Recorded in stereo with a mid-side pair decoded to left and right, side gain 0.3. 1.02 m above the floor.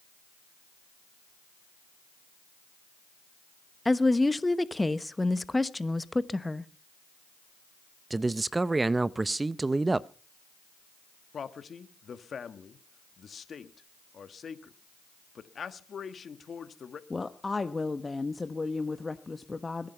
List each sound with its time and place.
3.9 s a woman speaking: 20° left, 1.0 m
8.1 s a man speaking: 30° right, 0.6 m
11.3 s a man speaking: 60° left, 1.4 m
17.1 s a woman speaking: 30° left, 1.1 m